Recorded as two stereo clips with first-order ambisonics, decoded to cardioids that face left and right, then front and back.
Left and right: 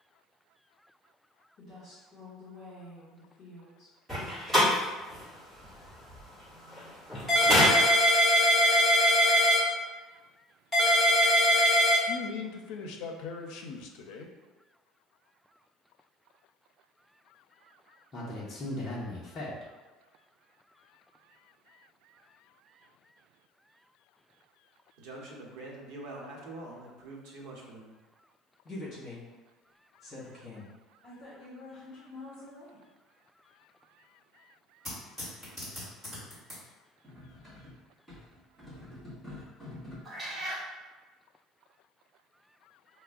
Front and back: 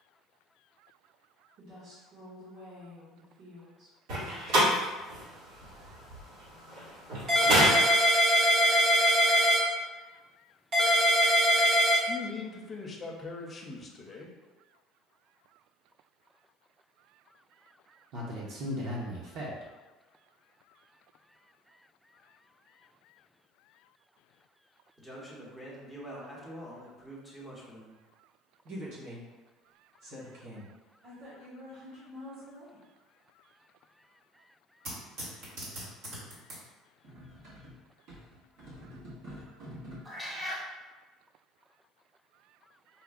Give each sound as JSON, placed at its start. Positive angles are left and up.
{"t": 1.6, "sound": "a woman speaking", "azimuth_deg": 150, "distance_m": 1.8}
{"t": 4.1, "sound": "a door slam", "azimuth_deg": -175, "distance_m": 1.6}
{"t": 7.3, "sound": "a ringtone", "azimuth_deg": 165, "distance_m": 1.3}
{"t": 12.1, "sound": "a man speaking", "azimuth_deg": 75, "distance_m": 0.5}
{"t": 18.1, "sound": "a man speaking", "azimuth_deg": 155, "distance_m": 0.7}
{"t": 25.0, "sound": "a man speaking", "azimuth_deg": -100, "distance_m": 0.9}
{"t": 28.6, "sound": "a woman speaking", "azimuth_deg": 155, "distance_m": 1.6}
{"t": 31.0, "sound": "a woman speaking", "azimuth_deg": 150, "distance_m": 1.2}
{"t": 34.9, "sound": "tearing paper", "azimuth_deg": -175, "distance_m": 1.9}
{"t": 37.0, "sound": "cutlery clinking", "azimuth_deg": -175, "distance_m": 1.3}
{"t": 40.0, "sound": "a cat meowing", "azimuth_deg": -110, "distance_m": 0.8}